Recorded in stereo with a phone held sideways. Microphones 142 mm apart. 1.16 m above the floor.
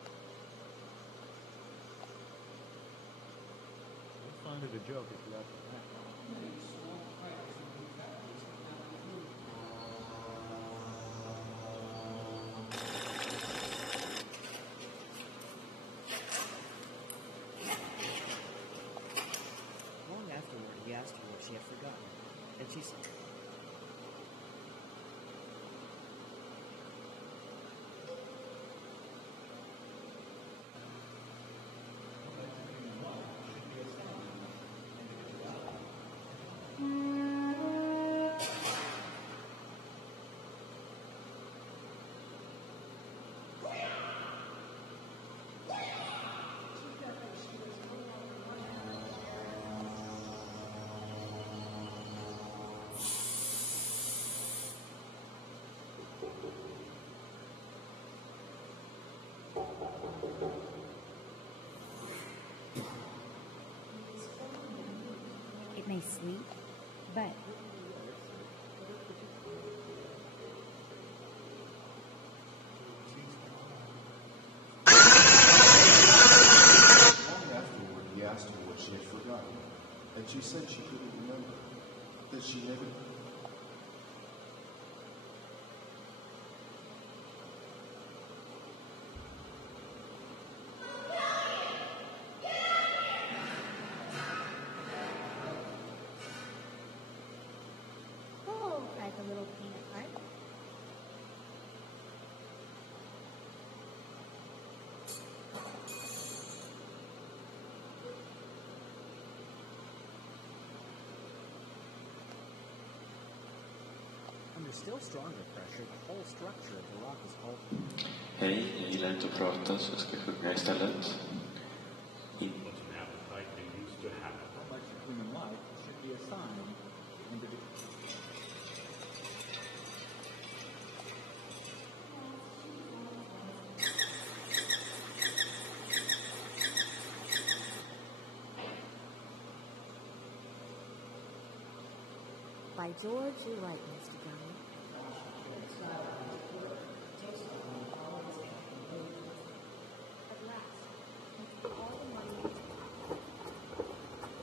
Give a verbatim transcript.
It's kind of a joke if you have to. Long afterward, he asked her what she had forgotten, and she said, it may sleep, but long afterward, he asked her what she had forgotten, and she said she couldn't remember, that she never... a little peanut heart. Under still stronger pressure, the whole structure of the rock is halted. Hej, jag gillar inte att prata så jag ska sjunga istället. In human life should be a sign in the By George, you're right, Mister Johnny. At last, all the money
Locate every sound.
4.2 s a man speaking: 55° left (ahead or behind), 0.7 m; by 5.8 s 50° right (ahead or behind), 1.0 m
5.9 s a man speaking: 60° left (ahead or behind), 5.5 m
9.4 s a bird: 15° left (ahead or behind), 7.5 m
12.7 s boiling: centre (ahead or behind), 0.5 m
14.3 s a zipper: 60° right (ahead or behind), 2 m
20.1 s a man speaking: 75° right (ahead or behind), 0.6 m
23.0 s a finger snap: 65° left (ahead or behind), 2 m
28.1 s a cowbell: 5° left (ahead or behind), 5 m
32.2 s a man speaking: 85° right, 6.5 m
36.8 s a flute: 60° left (ahead or behind), 2.5 m
38.4 s crushing: 65° right (ahead or behind), 6 m
43.6 s a shout: 80° left, 3.5 m
46.8 s a woman speaking: 75° left (ahead or behind), 6 m
48.5 s a bird: 60° right (ahead or behind), 7.5 m
52.9 s a hiss: 45° left (ahead or behind), 2.5 m
56.0 s knocking: 70° right (ahead or behind), 2.5 m
61.6 s throat clearing: 50° right (ahead or behind), 9 m
63.9 s a woman speaking: 75° right (ahead or behind), 6.5 m
65.8 s a woman speaking: 75° left (ahead or behind), 0.5 m
67.4 s a man speaking: 60° right (ahead or behind), 1.3 m
69.4 s laughter: 20° right (ahead or behind), 3.5 m
72.8 s a man speaking: 75° right (ahead or behind), 4 m
74.9 s a scream: 15° left (ahead or behind), 0.6 m
77.2 s a man speaking: 35° right (ahead or behind), 2.5 m
89.2 s a thud: 75° right (ahead or behind), 3.5 m
90.8 s a shout: 40° left (ahead or behind), 8 m
93.3 s a drawer: 5° right (ahead or behind), 5.5 m
98.5 s a woman speaking: 5° right (ahead or behind), 1.5 m
105.1 s a clunk: 35° right (ahead or behind), 1.8 m
108.0 s a cowbell: 35° left (ahead or behind), 7 m
114.5 s a man speaking: 20° left (ahead or behind), 0.7 m
117.7 s singing: 30° left (ahead or behind), 1.5 m
122.6 s a man speaking: 5° right (ahead or behind), 3.5 m
124.5 s a man speaking: 30° left (ahead or behind), 1.7 m
127.8 s a chime: 55° right (ahead or behind), 2 m
132.0 s a woman speaking: 80° left, 7 m
133.8 s an alarm: 15° right (ahead or behind), 0.9 m
138.6 s a gunshot: 50° left (ahead or behind), 1.0 m
142.8 s a woman speaking: 25° right (ahead or behind), 0.6 m
144.7 s a man speaking: 70° left (ahead or behind), 8.5 m
150.3 s a woman speaking: 75° left (ahead or behind), 1.4 m
151.6 s breathing: 20° right (ahead or behind), 1.3 m